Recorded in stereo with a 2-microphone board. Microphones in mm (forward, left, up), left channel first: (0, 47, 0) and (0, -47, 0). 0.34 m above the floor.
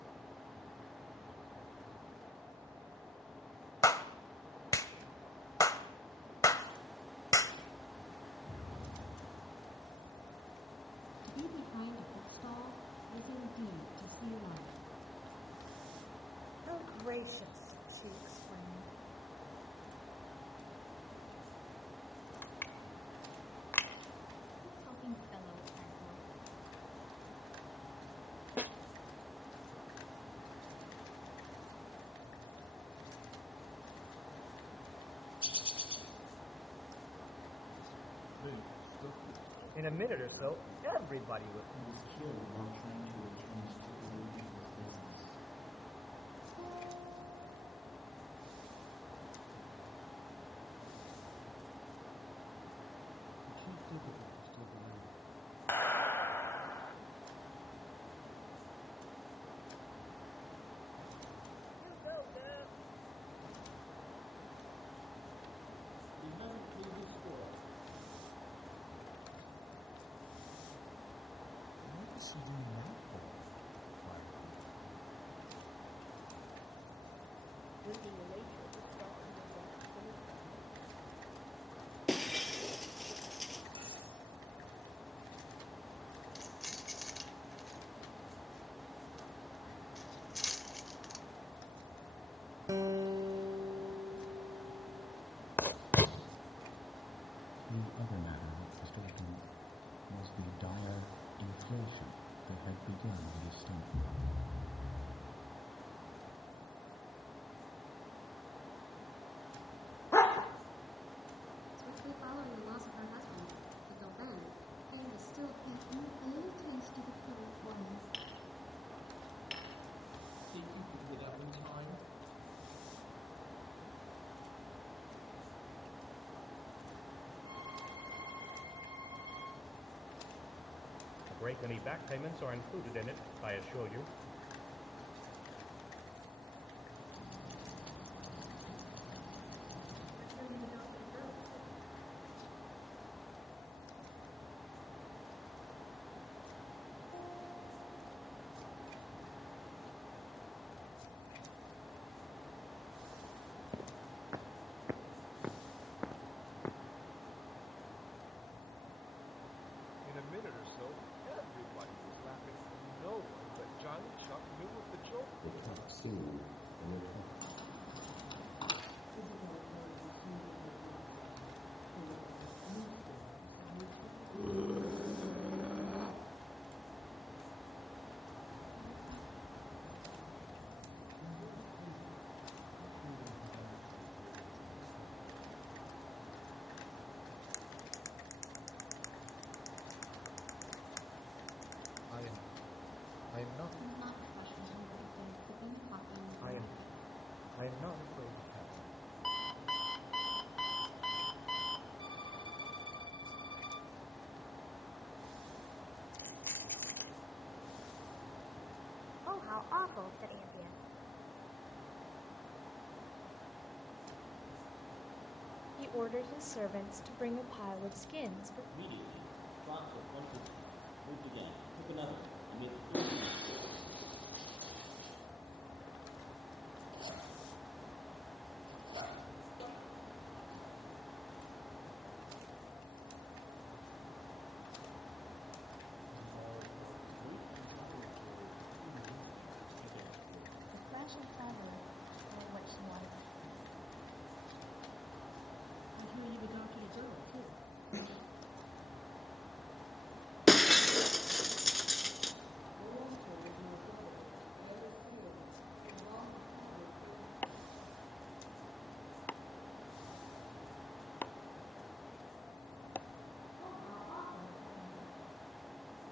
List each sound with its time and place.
3.8 s a clap: 35° left (ahead or behind), 1.2 m
8.5 s an explosion: 30° left (ahead or behind), 8.5 m
11.2 s a woman speaking: 60° left (ahead or behind), 3.5 m
16.7 s a woman speaking: 35° right (ahead or behind), 1.5 m
22.4 s crushing: 20° left (ahead or behind), 1.6 m
24.6 s a woman speaking: 10° left (ahead or behind), 2.5 m
28.6 s a snare drum: 15° right (ahead or behind), 0.7 m
35.4 s a bird: 70° left (ahead or behind), 2.5 m
38.3 s a man speaking: 45° left (ahead or behind), 3.5 m
39.8 s a man speaking: 20° right (ahead or behind), 1.2 m
41.7 s a man speaking: 15° left (ahead or behind), 8.5 m
46.6 s a guitar: 50° right (ahead or behind), 6.5 m
53.5 s a man speaking: 65° right (ahead or behind), 3.5 m
55.7 s a clap: 25° left (ahead or behind), 1.9 m
61.8 s a child speaking: 20° left (ahead or behind), 1.0 m
66.2 s a man speaking: 75° right (ahead or behind), 5 m
71.8 s a man speaking: 45° left (ahead or behind), 1.4 m
77.8 s a man speaking: 20° right (ahead or behind), 1.6 m
82.1 s breaking glass: 5° left (ahead or behind), 2 m
83.8 s cutlery clinking: 75° right (ahead or behind), 9 m
86.3 s keys jangling: centre (ahead or behind), 0.8 m
92.7 s a guitar: 40° right (ahead or behind), 1.0 m
95.6 s writing: 15° left (ahead or behind), 0.7 m
97.7 s a man speaking: 60° left (ahead or behind), 1.8 m
103.9 s a thud: 5° right (ahead or behind), 1.8 m
110.1 s a dog barking: 30° left (ahead or behind), 3 m
111.8 s a woman speaking: 40° right (ahead or behind), 4.5 m
115.6 s a woman speaking: 50° left (ahead or behind), 3.5 m
118.1 s hammering: 5° right (ahead or behind), 5.5 m
120.5 s a woman speaking: 70° right (ahead or behind), 4 m
127.5 s a violin: 50° right (ahead or behind), 6.5 m
131.3 s a man speaking: 5° right (ahead or behind), 1.3 m
137.1 s ticking: 85° left, 7 m
140.2 s a woman speaking: 25° right (ahead or behind), 5.5 m
147.1 s a guitar: 75° left (ahead or behind), 7.5 m
153.7 s footsteps: 40° right (ahead or behind), 2.5 m; by 156.8 s 25° left (ahead or behind), 1.5 m
160.1 s a man speaking: 15° right (ahead or behind), 0.9 m
165.4 s a man speaking: 70° left (ahead or behind), 8.5 m
167.4 s keys jangling: 60° left (ahead or behind), 2.5 m
169.2 s a woman speaking: 80° left, 7 m
174.3 s a scream: 10° right (ahead or behind), 3.5 m
178.5 s a child speaking: 65° right (ahead or behind), 1.8 m
181.2 s a man speaking: 55° right (ahead or behind), 6.5 m
187.5 s cutlery clinking: 35° left (ahead or behind), 0.9 m
192.1 s a man speaking: 10° left (ahead or behind), 1.6 m
193.8 s a woman speaking: 55° right (ahead or behind), 4 m
196.4 s a man speaking: 25° right (ahead or behind), 1.7 m
199.2 s an alarm clock: 5° left (ahead or behind), 0.5 m
202.0 s a violin: 60° left (ahead or behind), 1.1 m
206.2 s keys jangling: 25° left (ahead or behind), 0.6 m
209.3 s a woman speaking: 20° right (ahead or behind), 1.0 m
215.8 s a woman speaking: 5° right (ahead or behind), 1.2 m
218.7 s a man speaking: 65° right (ahead or behind), 6.5 m
222.9 s breaking glass: 15° left (ahead or behind), 8 m
226.9 s a zipper: 60° right (ahead or behind), 7.5 m
229.6 s a snare drum: 85° left, 6.5 m
236.1 s a woman speaking: 85° right, 7 m
240.7 s a woman speaking: 50° right (ahead or behind), 2.5 m
246.0 s a woman speaking: 75° right (ahead or behind), 3.5 m
247.9 s a snare drum: 30° left (ahead or behind), 7.5 m
250.5 s breaking glass: centre (ahead or behind), 1.0 m
252.8 s a woman speaking: 70° right (ahead or behind), 7 m
257.4 s chopping: 20° left (ahead or behind), 0.5 m
263.6 s a woman speaking: 45° left (ahead or behind), 8 m